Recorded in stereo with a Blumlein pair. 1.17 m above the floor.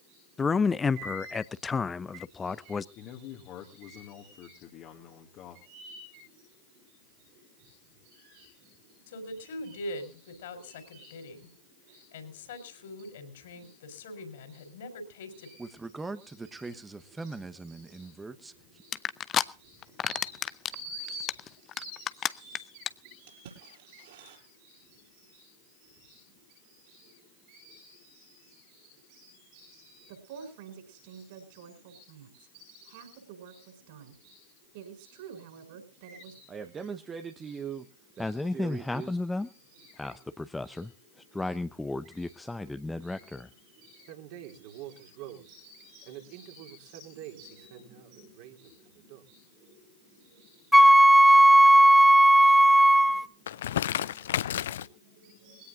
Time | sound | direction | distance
0.4 | a man speaking | 15° left | 0.7 m
3.0 | a man speaking | 40° left | 2.5 m
9.1 | a woman speaking | 60° left | 4.5 m
15.6 | a man speaking | 10° right | 1.2 m
18.9 | crushing | 25° left | 0.7 m
23.3 | a splash | 55° right | 5.5 m
30.1 | a woman speaking | 50° right | 6 m
36.5 | a man speaking | 20° right | 1.1 m
38.2 | a man speaking | 5° left | 0.6 m
44.1 | a man speaking | 45° right | 3.5 m
50.7 | a flute | straight ahead | 0.7 m
53.5 | crumpling | 60° left | 0.5 m